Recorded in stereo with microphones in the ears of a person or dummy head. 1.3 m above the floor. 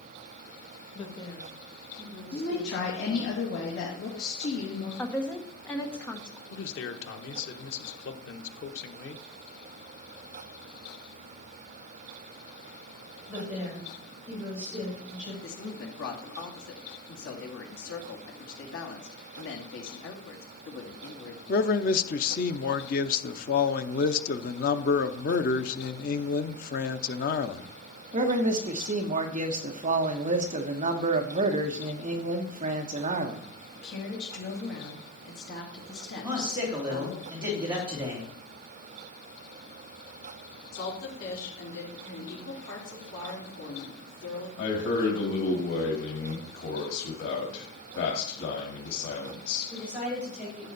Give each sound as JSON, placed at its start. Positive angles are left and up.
{"t": 0.9, "sound": "a woman speaking", "side_deg": 25, "distance_m": 1.1}
{"t": 2.3, "sound": "a woman speaking", "side_deg": 55, "distance_m": 2.5}
{"t": 5.0, "sound": "a woman speaking", "side_deg": 5, "distance_m": 1.1}
{"t": 6.5, "sound": "a man speaking", "side_deg": 75, "distance_m": 1.2}
{"t": 13.3, "sound": "a woman speaking", "side_deg": -10, "distance_m": 7.0}
{"t": 15.4, "sound": "a woman speaking", "side_deg": 70, "distance_m": 2.0}
{"t": 21.5, "sound": "a man speaking", "side_deg": 45, "distance_m": 0.7}
{"t": 28.1, "sound": "a man speaking", "side_deg": -45, "distance_m": 1.0}
{"t": 33.8, "sound": "a woman speaking", "side_deg": 55, "distance_m": 2.5}
{"t": 36.2, "sound": "a man speaking", "side_deg": -25, "distance_m": 3.0}
{"t": 40.7, "sound": "a woman speaking", "side_deg": 70, "distance_m": 4.0}
{"t": 44.6, "sound": "a man speaking", "side_deg": 70, "distance_m": 2.0}
{"t": 49.7, "sound": "a woman speaking", "side_deg": -10, "distance_m": 5.5}